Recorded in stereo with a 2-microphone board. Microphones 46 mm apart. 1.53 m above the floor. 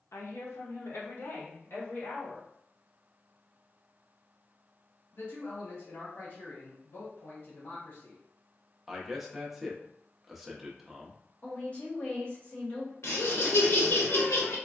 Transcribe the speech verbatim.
I hear from him every day, every hour. The two elements in our criterion both point to democracy. I guess that's it, assented Tom. Only two ways seemed open.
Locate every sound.
0.1 s a woman speaking: 90° left, 0.6 m; by 2.5 s 80° left, 1.9 m
5.1 s a man speaking: 75° left (ahead or behind), 1.1 m
8.9 s a man speaking: centre (ahead or behind), 0.7 m
11.4 s a woman speaking: 35° left (ahead or behind), 1.4 m
13.0 s laughter: 75° left (ahead or behind), 1.1 m